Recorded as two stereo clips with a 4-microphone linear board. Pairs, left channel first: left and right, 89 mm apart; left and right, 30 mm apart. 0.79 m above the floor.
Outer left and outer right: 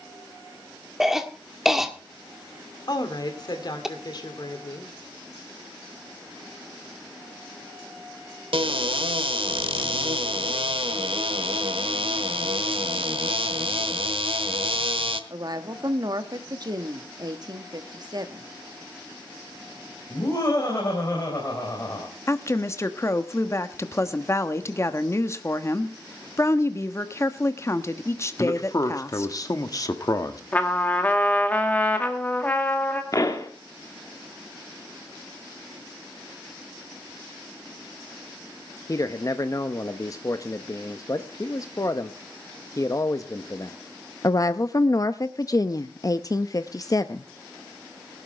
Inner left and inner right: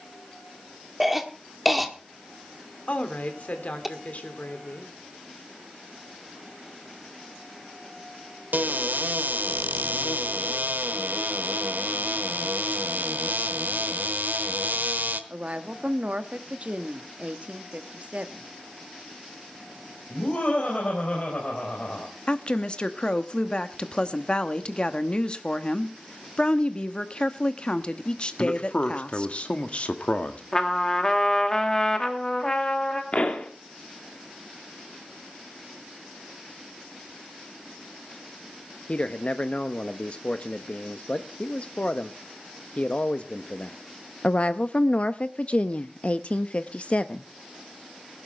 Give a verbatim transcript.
"All right," said Doctor Fisher bravely. Arrival from Norfolk, Virginia, eighteen fifty-seven. After Mister Crow flew back to Pleasant Valley to gather news for him, Brownie Beaver carefully counted each day that passed. At first, I was so much surprised. Peter had never known one of these fortunate beings, but he was for them. He had always been for them. Arrival from Norfolk, Virginia, eighteen fifty-seven.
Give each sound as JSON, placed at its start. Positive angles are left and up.
{"t": 1.0, "sound": "a cough", "side_deg": -5, "distance_m": 1.6}
{"t": 2.9, "sound": "a woman speaking", "side_deg": 50, "distance_m": 2.5}
{"t": 8.5, "sound": "a cupboard door", "side_deg": -80, "distance_m": 1.1}
{"t": 15.3, "sound": "a woman speaking", "side_deg": -50, "distance_m": 1.3}
{"t": 20.1, "sound": "laughter", "side_deg": 30, "distance_m": 4.5}
{"t": 22.3, "sound": "a woman speaking", "side_deg": 30, "distance_m": 1.1}
{"t": 28.4, "sound": "a man speaking", "side_deg": 40, "distance_m": 1.5}
{"t": 30.5, "sound": "a trumpet", "side_deg": 15, "distance_m": 1.9}
{"t": 33.1, "sound": "a pop", "side_deg": 35, "distance_m": 2.0}
{"t": 38.9, "sound": "a man speaking", "side_deg": 40, "distance_m": 0.8}
{"t": 44.2, "sound": "a woman speaking", "side_deg": 40, "distance_m": 0.6}